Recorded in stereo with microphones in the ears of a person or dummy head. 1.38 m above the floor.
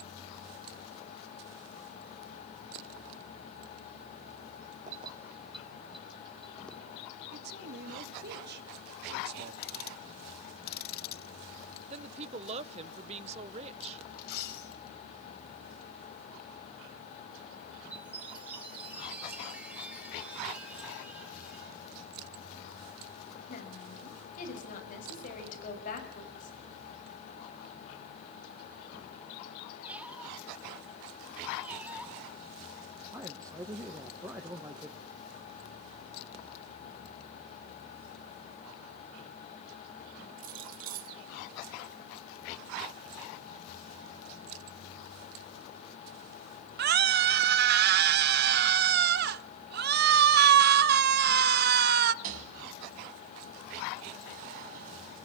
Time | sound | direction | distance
4.9 | keys jangling | 50° right (ahead or behind) | 0.7 m
7.3 | a man speaking | 65° right (ahead or behind) | 2.5 m
9.6 | ticking | 50° left (ahead or behind) | 0.5 m
11.9 | a woman speaking | 40° right (ahead or behind) | 0.8 m
14.2 | a dropped coin | 60° left (ahead or behind) | 3.5 m
17.9 | a chime | 15° right (ahead or behind) | 2.5 m
23.5 | a woman speaking | 45° left (ahead or behind) | 7 m
29.8 | a squeak | 10° right (ahead or behind) | 0.6 m
33.1 | a man speaking | 25° right (ahead or behind) | 1.7 m
40.4 | keys jangling | 55° right (ahead or behind) | 1.7 m
46.8 | a scream | 60° right (ahead or behind) | 1.0 m
52.2 | a rattle | 50° right (ahead or behind) | 1.8 m